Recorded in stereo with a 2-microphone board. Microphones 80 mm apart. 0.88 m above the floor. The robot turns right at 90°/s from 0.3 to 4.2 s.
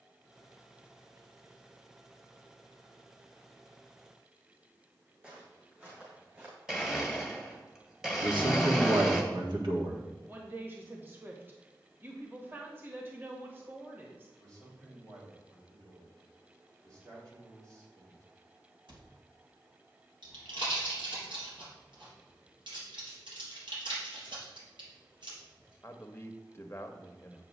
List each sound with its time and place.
5.2 s footsteps: 15° right (ahead or behind), 3.5 m; by 6.5 s 25° right (ahead or behind), 4.5 m
6.7 s a blender: 5° right (ahead or behind), 1.4 m
8.2 s a man speaking: 65° right (ahead or behind), 1.6 m
10.3 s a woman speaking: 25° right (ahead or behind), 1.2 m
14.4 s a man speaking: 50° right (ahead or behind), 3.5 m
18.9 s a cupboard door: 75° right (ahead or behind), 1.6 m
20.2 s a pop: 75° right (ahead or behind), 4 m
25.8 s a man speaking: 30° left (ahead or behind), 0.7 m